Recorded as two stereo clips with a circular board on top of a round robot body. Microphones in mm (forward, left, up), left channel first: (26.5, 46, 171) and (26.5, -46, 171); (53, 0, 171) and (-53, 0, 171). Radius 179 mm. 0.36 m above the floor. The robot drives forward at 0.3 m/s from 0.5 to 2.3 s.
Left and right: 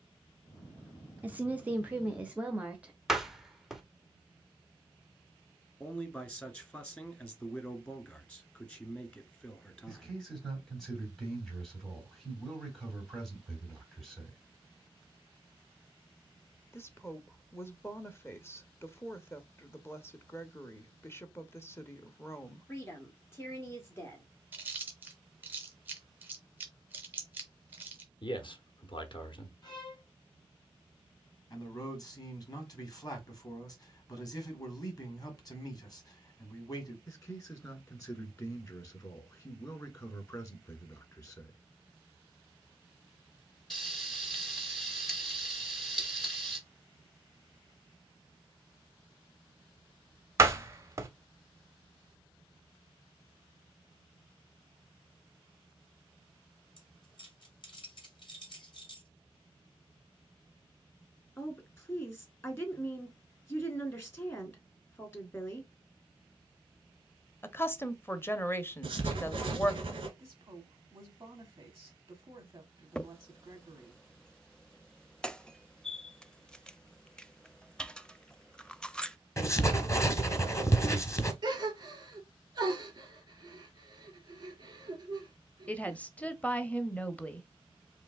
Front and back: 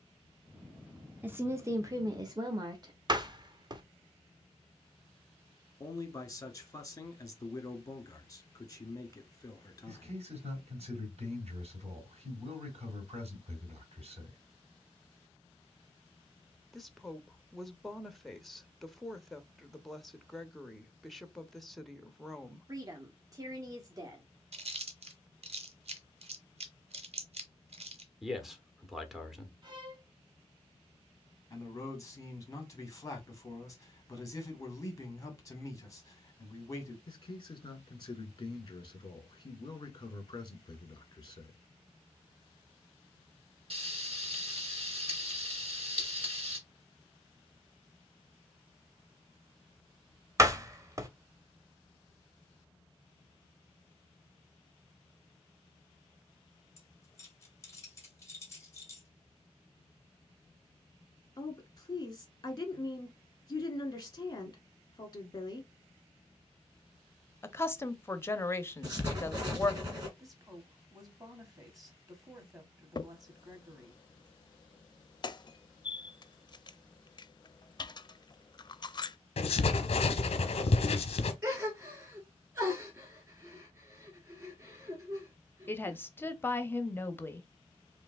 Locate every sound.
1.2 s a woman speaking: 135° right, 0.8 m; by 2.9 s 160° right, 0.9 m
3.1 s a door slam: 175° right, 0.9 m
5.8 s a man speaking: 30° left, 1.6 m
9.9 s a man speaking: 175° left, 2.5 m
16.7 s a woman speaking: 85° left, 0.9 m
22.7 s a woman speaking: 140° left, 1.2 m
24.5 s chewing: 160° right, 1.0 m
28.2 s a man speaking: 90° left, 1.3 m
29.6 s a violin: 130° left, 1.9 m
31.5 s a man speaking: 50° left, 1.9 m
37.1 s a man speaking: 40° left, 1.9 m
43.7 s frying: straight behind, 2.5 m
50.4 s a door slam: 135° right, 0.9 m
56.8 s keys jangling: 60° left, 2 m
61.4 s a woman speaking: 40° left, 1.9 m
67.4 s a woman speaking: 45° left, 0.8 m
68.8 s writing: 125° right, 1.4 m
70.2 s a woman speaking: 135° right, 1.5 m
73.0 s a crack: 10° left, 0.5 m
79.4 s writing: 30° left, 0.7 m
81.4 s a gasp: 125° right, 2.0 m
85.7 s a woman speaking: 35° left, 0.8 m